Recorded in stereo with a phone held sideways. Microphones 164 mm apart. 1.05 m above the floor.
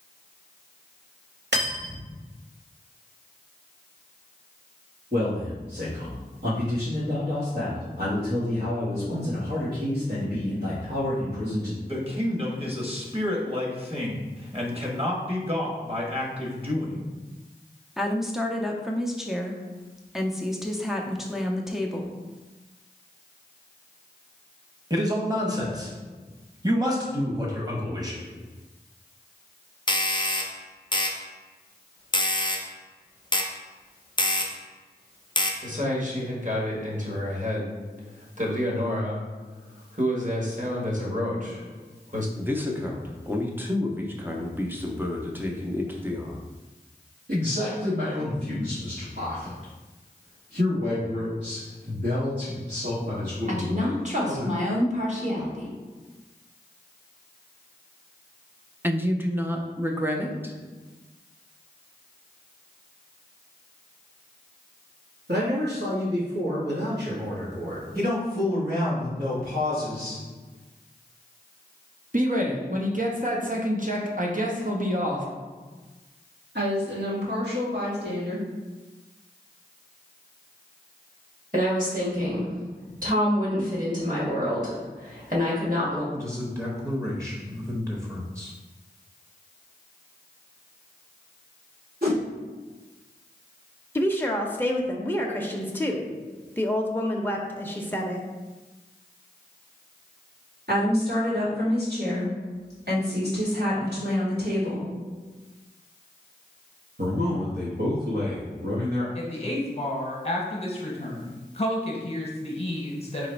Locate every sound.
1.5 s cutlery clinking: 85° right, 2 m
5.1 s a man speaking: 75° right (ahead or behind), 1.8 m
11.8 s a man speaking: 35° right (ahead or behind), 1.2 m
18.0 s a woman speaking: centre (ahead or behind), 0.5 m
24.9 s a man speaking: 20° right (ahead or behind), 1.2 m
29.9 s a doorbell: 25° left (ahead or behind), 0.6 m
35.6 s a man speaking: 50° right (ahead or behind), 1.4 m
42.4 s a man speaking: 10° right (ahead or behind), 0.7 m
47.3 s a man speaking: 65° right (ahead or behind), 1.6 m
53.5 s a woman speaking: 45° right (ahead or behind), 1.3 m
58.8 s a woman speaking: 15° right (ahead or behind), 0.5 m
65.3 s a man speaking: 80° right, 2 m
68.0 s a man speaking: 60° right (ahead or behind), 2.5 m
72.1 s a man speaking: 50° right (ahead or behind), 0.9 m
76.5 s a woman speaking: 75° right (ahead or behind), 2 m
81.5 s a woman speaking: 55° right (ahead or behind), 2.5 m
86.1 s a man speaking: 20° right (ahead or behind), 0.8 m
92.0 s a whoosh: 65° right (ahead or behind), 1.7 m
94.0 s a woman speaking: 10° left (ahead or behind), 0.6 m
100.7 s a woman speaking: 70° right (ahead or behind), 2 m
107.0 s a man speaking: 70° right (ahead or behind), 0.9 m
109.2 s a woman speaking: 35° left (ahead or behind), 1.0 m